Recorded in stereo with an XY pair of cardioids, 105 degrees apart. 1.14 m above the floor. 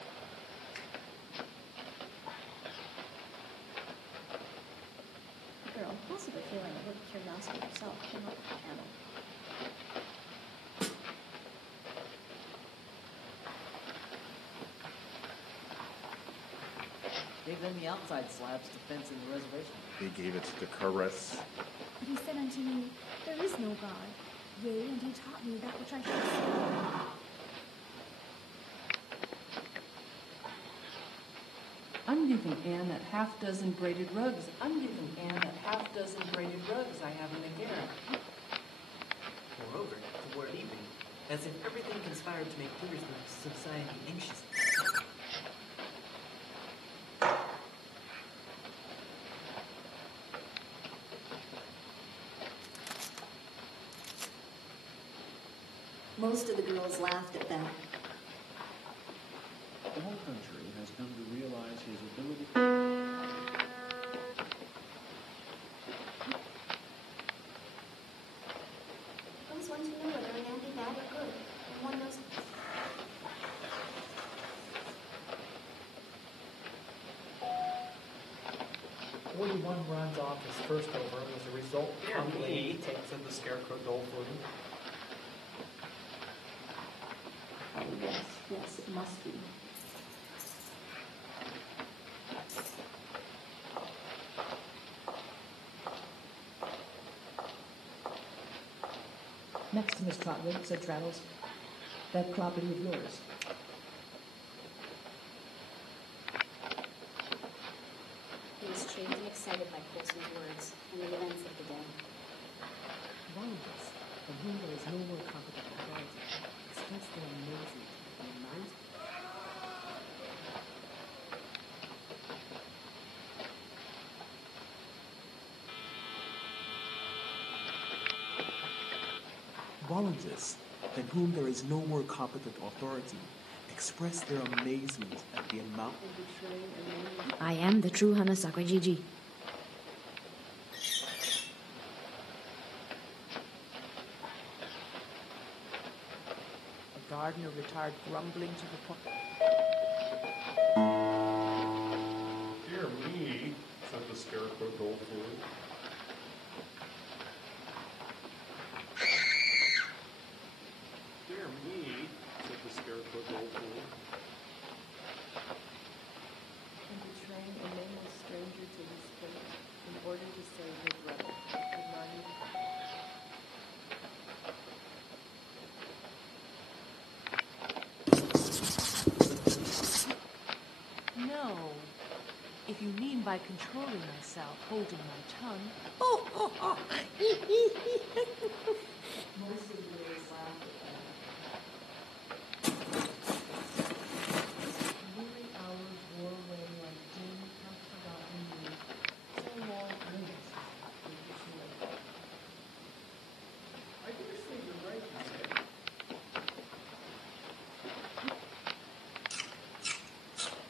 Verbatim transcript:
Girl, possibly feeling a little curiosity herself, came up with the candle. Gave them the outside slabs to fence in the reservation. They gave it to Caress. But he said unto me, there is no God. Yea, and he taught me that which I should say. I'm giving Anne that half dozen braided rugs. I'm giving Anne that half dozen braided rugs I have in the garret. Moreover, toward evening, as if everything conspired to make Petersburg society anxious. Most of the girls laughed at that. The whole country has come to realize his ability. Those ones who know whether an ant be bad or good, and one knows. forty-one runs off his first over was a result of the takes of the Scarecrow dolefully. Oh, yes, yes, it must be. Next to Miss Trotwood, said Traddles, that property of yours. He was changed and excited by Coulson's words and the events of the day. Wonders, from whom there is no more competent authority. Express their amazement to the mind. Volunteers, than whom there is no more competent authority, express their amazement at the amount. I am the true Hana Sakuijiji. The gardener retired grumbling to the point. Dear me, said the Scarecrow dolefully. Dear me, said the Scarecrow dolefully. And betraying a nameless stranger to his fate in order to save his brother. No. If you mean by controlling myself, holding my tongue. Oh, oh, oh. Most of the girls laughed at that. Weary hours wore away like dim, half-forgotten years. So long, minutes. I dare say you're right, he said.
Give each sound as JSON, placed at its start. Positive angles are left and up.
{"t": 0.8, "sound": "a finger snap", "azimuth_deg": 10, "distance_m": 6.0}
{"t": 5.7, "sound": "a woman speaking", "azimuth_deg": -65, "distance_m": 2.5}
{"t": 10.8, "sound": "a snare drum", "azimuth_deg": -20, "distance_m": 1.7}
{"t": 17.4, "sound": "a man speaking", "azimuth_deg": 65, "distance_m": 1.5}
{"t": 20.0, "sound": "a man speaking", "azimuth_deg": 45, "distance_m": 1.0}
{"t": 22.0, "sound": "a woman speaking", "azimuth_deg": 25, "distance_m": 1.1}
{"t": 26.0, "sound": "an explosion", "azimuth_deg": -50, "distance_m": 6.0}
{"t": 32.1, "sound": "a woman speaking", "azimuth_deg": -30, "distance_m": 1.8}
{"t": 34.6, "sound": "a woman speaking", "azimuth_deg": 70, "distance_m": 3.0}
{"t": 39.6, "sound": "a man speaking", "azimuth_deg": 60, "distance_m": 3.5}
{"t": 44.5, "sound": "a ringtone", "azimuth_deg": 20, "distance_m": 0.7}
{"t": 47.2, "sound": "a gunshot", "azimuth_deg": -55, "distance_m": 3.0}
{"t": 52.6, "sound": "crushing", "azimuth_deg": -10, "distance_m": 1.4}
{"t": 56.2, "sound": "a woman speaking", "azimuth_deg": -55, "distance_m": 2.5}
{"t": 60.0, "sound": "a man speaking", "azimuth_deg": -15, "distance_m": 1.8}
{"t": 62.5, "sound": "a piano", "azimuth_deg": -35, "distance_m": 1.1}
{"t": 69.5, "sound": "a woman speaking", "azimuth_deg": 20, "distance_m": 5.0}
{"t": 72.3, "sound": "a crack", "azimuth_deg": 65, "distance_m": 9.0}
{"t": 77.4, "sound": "a piano", "azimuth_deg": 55, "distance_m": 2.5}
{"t": 79.3, "sound": "a man speaking", "azimuth_deg": 15, "distance_m": 4.5}
{"t": 82.0, "sound": "a man speaking", "azimuth_deg": 30, "distance_m": 3.5}
{"t": 87.8, "sound": "a woman speaking", "azimuth_deg": -25, "distance_m": 2.5}
{"t": 89.8, "sound": "keys jangling", "azimuth_deg": 70, "distance_m": 7.5}
{"t": 93.8, "sound": "footsteps", "azimuth_deg": -25, "distance_m": 8.5}
{"t": 99.7, "sound": "a man speaking", "azimuth_deg": -25, "distance_m": 1.5}
{"t": 103.4, "sound": "a finger snap", "azimuth_deg": -40, "distance_m": 1.1}
{"t": 108.6, "sound": "a woman speaking", "azimuth_deg": 50, "distance_m": 2.5}
{"t": 113.3, "sound": "a woman speaking", "azimuth_deg": 45, "distance_m": 1.3}
{"t": 118.9, "sound": "crying", "azimuth_deg": 40, "distance_m": 7.5}
{"t": 125.7, "sound": "a buzzer", "azimuth_deg": 60, "distance_m": 1.8}
{"t": 129.8, "sound": "a woman speaking", "azimuth_deg": 5, "distance_m": 1.1}
{"t": 136.0, "sound": "a woman speaking", "azimuth_deg": -35, "distance_m": 2.5}
{"t": 137.4, "sound": "a woman speaking", "azimuth_deg": -10, "distance_m": 0.7}
{"t": 140.7, "sound": "a bird", "azimuth_deg": 55, "distance_m": 9.5}
{"t": 147.0, "sound": "a woman speaking", "azimuth_deg": 25, "distance_m": 0.9}
{"t": 149.1, "sound": "a chime", "azimuth_deg": 65, "distance_m": 2.5}
{"t": 150.8, "sound": "a guitar", "azimuth_deg": -25, "distance_m": 3.0}
{"t": 152.7, "sound": "a man speaking", "azimuth_deg": 0, "distance_m": 4.5}
{"t": 159.0, "sound": "a scream", "azimuth_deg": 20, "distance_m": 2.5}
{"t": 161.3, "sound": "a man speaking", "azimuth_deg": -10, "distance_m": 2.5}
{"t": 166.9, "sound": "a woman speaking", "azimuth_deg": 65, "distance_m": 1.8}
{"t": 171.2, "sound": "a chime", "azimuth_deg": 40, "distance_m": 1.7}
{"t": 178.1, "sound": "writing", "azimuth_deg": -5, "distance_m": 0.7}
{"t": 181.2, "sound": "a woman speaking", "azimuth_deg": 20, "distance_m": 0.9}
{"t": 186.0, "sound": "laughter", "azimuth_deg": 5, "distance_m": 1.1}
{"t": 189.3, "sound": "a woman speaking", "azimuth_deg": 65, "distance_m": 6.0}
{"t": 192.6, "sound": "a rattle", "azimuth_deg": 45, "distance_m": 1.0}
{"t": 195.0, "sound": "a woman speaking", "azimuth_deg": -10, "distance_m": 5.5}
{"t": 200.0, "sound": "a woman speaking", "azimuth_deg": -60, "distance_m": 5.0}
{"t": 204.0, "sound": "a man speaking", "azimuth_deg": -20, "distance_m": 9.5}
{"t": 209.3, "sound": "chewing", "azimuth_deg": 5, "distance_m": 3.0}